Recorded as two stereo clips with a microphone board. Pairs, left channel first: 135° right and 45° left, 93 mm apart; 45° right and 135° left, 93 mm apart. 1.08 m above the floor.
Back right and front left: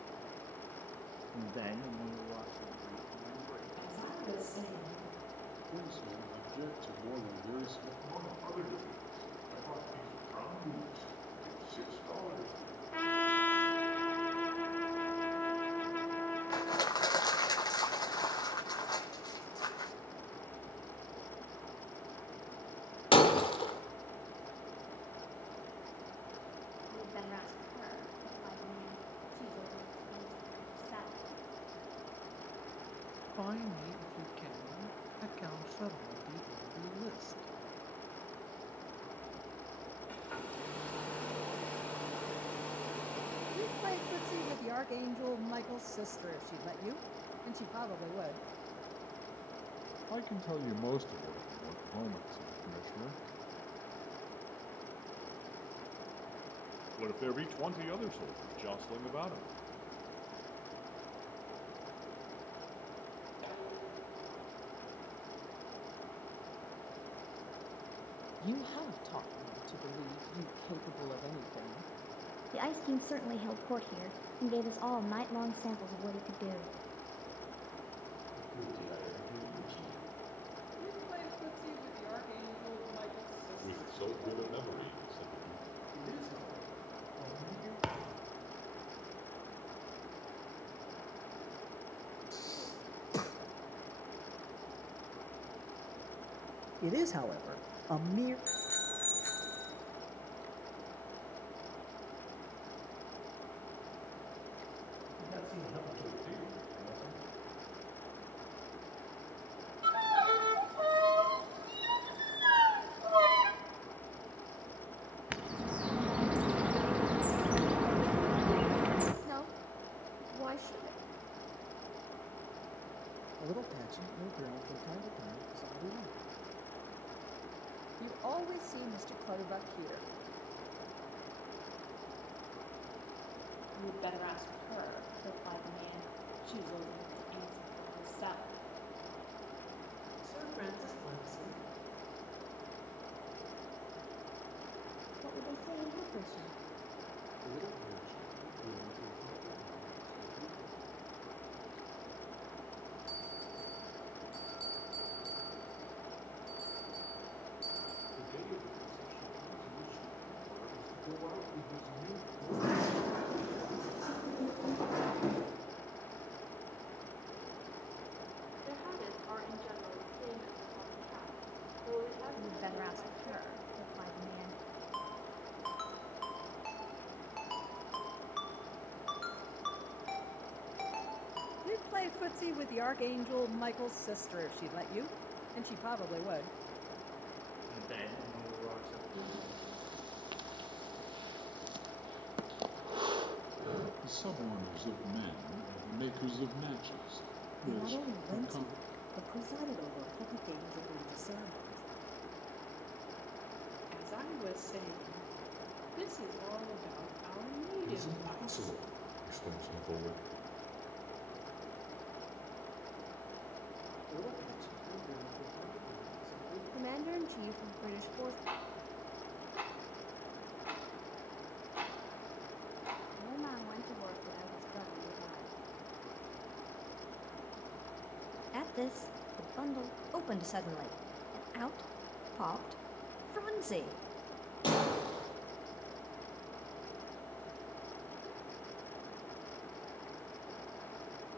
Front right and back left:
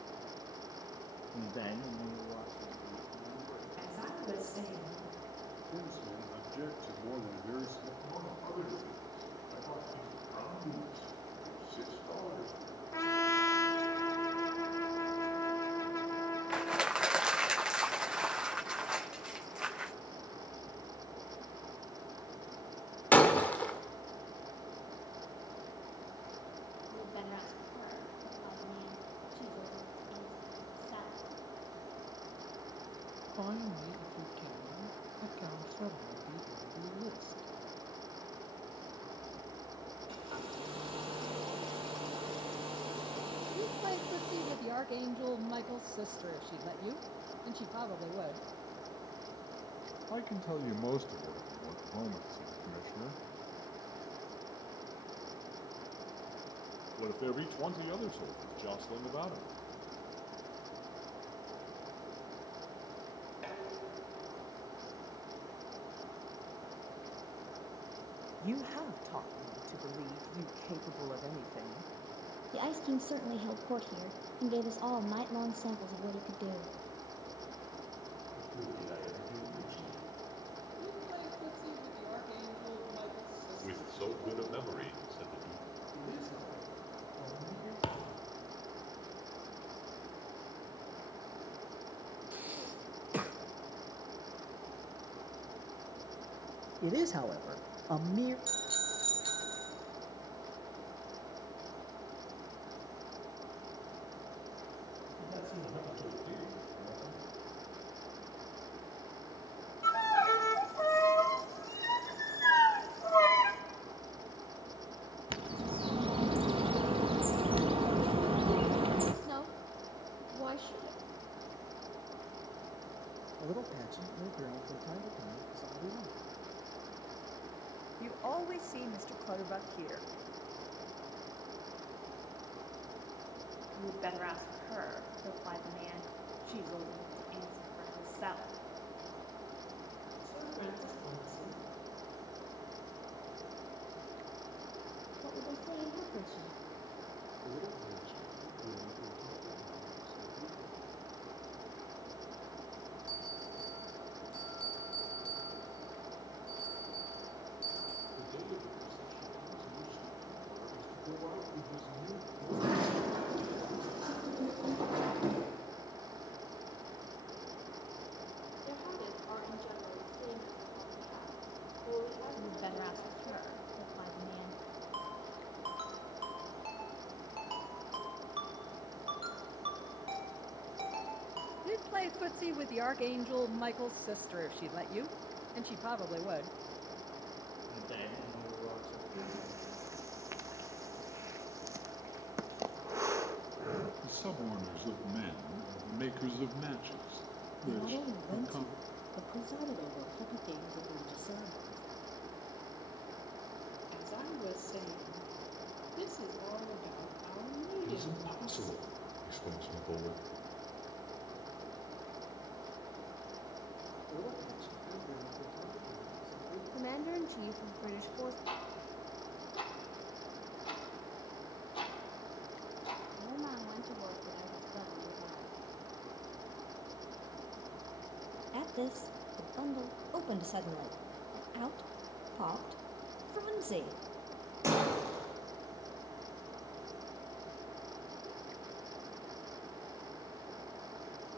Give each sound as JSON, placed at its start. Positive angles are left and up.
{"t": 1.3, "sound": "a man speaking", "azimuth_deg": 35, "distance_m": 0.6}
{"t": 3.8, "sound": "a woman speaking", "azimuth_deg": -160, "distance_m": 8.5}
{"t": 5.7, "sound": "a man speaking", "azimuth_deg": 70, "distance_m": 1.8}
{"t": 8.0, "sound": "a man speaking", "azimuth_deg": -50, "distance_m": 7.5}
{"t": 12.9, "sound": "a trumpet", "azimuth_deg": -75, "distance_m": 0.7}
{"t": 16.5, "sound": "crushing", "azimuth_deg": -145, "distance_m": 0.7}
{"t": 23.1, "sound": "breaking glass", "azimuth_deg": -120, "distance_m": 1.9}
{"t": 26.9, "sound": "a woman speaking", "azimuth_deg": -70, "distance_m": 2.5}
{"t": 33.4, "sound": "a woman speaking", "azimuth_deg": 140, "distance_m": 1.2}
{"t": 40.1, "sound": "a hair dryer", "azimuth_deg": 150, "distance_m": 3.0}
{"t": 43.5, "sound": "a woman speaking", "azimuth_deg": 100, "distance_m": 0.6}
{"t": 50.1, "sound": "a man speaking", "azimuth_deg": -90, "distance_m": 0.8}
{"t": 57.0, "sound": "a man speaking", "azimuth_deg": -65, "distance_m": 1.4}
{"t": 63.4, "sound": "dishes clattering", "azimuth_deg": -145, "distance_m": 4.5}
{"t": 68.4, "sound": "a woman speaking", "azimuth_deg": -165, "distance_m": 0.7}
{"t": 72.5, "sound": "a woman speaking", "azimuth_deg": 150, "distance_m": 1.4}
{"t": 78.3, "sound": "a man speaking", "azimuth_deg": -165, "distance_m": 6.5}
{"t": 80.8, "sound": "a woman speaking", "azimuth_deg": 155, "distance_m": 3.0}
{"t": 83.6, "sound": "a man speaking", "azimuth_deg": -130, "distance_m": 3.0}
{"t": 85.9, "sound": "a man speaking", "azimuth_deg": -65, "distance_m": 9.5}
{"t": 87.8, "sound": "a thud", "azimuth_deg": -35, "distance_m": 0.9}
{"t": 92.3, "sound": "breathing", "azimuth_deg": -160, "distance_m": 1.0}
{"t": 96.8, "sound": "a man speaking", "azimuth_deg": 95, "distance_m": 0.8}
{"t": 98.5, "sound": "a bicycle bell", "azimuth_deg": 160, "distance_m": 2.0}
{"t": 105.1, "sound": "a man speaking", "azimuth_deg": 120, "distance_m": 5.0}
{"t": 109.8, "sound": "a violin", "azimuth_deg": 10, "distance_m": 0.8}
{"t": 115.3, "sound": "a bird", "azimuth_deg": 120, "distance_m": 1.2}
{"t": 119.2, "sound": "a woman speaking", "azimuth_deg": 100, "distance_m": 2.0}
{"t": 123.4, "sound": "a man speaking", "azimuth_deg": 90, "distance_m": 0.9}
{"t": 128.0, "sound": "a woman speaking", "azimuth_deg": 15, "distance_m": 0.8}
{"t": 133.8, "sound": "a woman speaking", "azimuth_deg": -160, "distance_m": 2.5}
{"t": 140.2, "sound": "a woman speaking", "azimuth_deg": -50, "distance_m": 4.5}
{"t": 145.2, "sound": "a woman speaking", "azimuth_deg": -85, "distance_m": 1.6}
{"t": 147.4, "sound": "a man speaking", "azimuth_deg": 105, "distance_m": 3.0}
{"t": 153.1, "sound": "a bell", "azimuth_deg": -125, "distance_m": 9.5}
{"t": 158.2, "sound": "a man speaking", "azimuth_deg": 160, "distance_m": 4.5}
{"t": 162.4, "sound": "a sliding door", "azimuth_deg": 170, "distance_m": 6.5}
{"t": 168.7, "sound": "a woman speaking", "azimuth_deg": -30, "distance_m": 4.0}
{"t": 172.4, "sound": "a woman speaking", "azimuth_deg": -10, "distance_m": 1.6}
{"t": 174.9, "sound": "a ringtone", "azimuth_deg": 140, "distance_m": 3.5}
{"t": 181.7, "sound": "a woman speaking", "azimuth_deg": -170, "distance_m": 0.6}
{"t": 187.7, "sound": "a man speaking", "azimuth_deg": -45, "distance_m": 4.5}
{"t": 189.1, "sound": "breathing", "azimuth_deg": 75, "distance_m": 0.6}
{"t": 194.0, "sound": "a man speaking", "azimuth_deg": 65, "distance_m": 1.7}
{"t": 197.7, "sound": "a woman speaking", "azimuth_deg": -15, "distance_m": 1.8}
{"t": 203.9, "sound": "a woman speaking", "azimuth_deg": -35, "distance_m": 3.0}
{"t": 207.8, "sound": "a man speaking", "azimuth_deg": -10, "distance_m": 3.0}
{"t": 214.1, "sound": "a man speaking", "azimuth_deg": -85, "distance_m": 2.5}
{"t": 216.7, "sound": "a woman speaking", "azimuth_deg": -5, "distance_m": 0.9}
{"t": 218.5, "sound": "ticking", "azimuth_deg": -25, "distance_m": 3.0}
{"t": 223.2, "sound": "a woman speaking", "azimuth_deg": 165, "distance_m": 1.6}
{"t": 228.5, "sound": "a woman speaking", "azimuth_deg": 140, "distance_m": 1.2}
{"t": 234.6, "sound": "breaking glass", "azimuth_deg": -165, "distance_m": 8.0}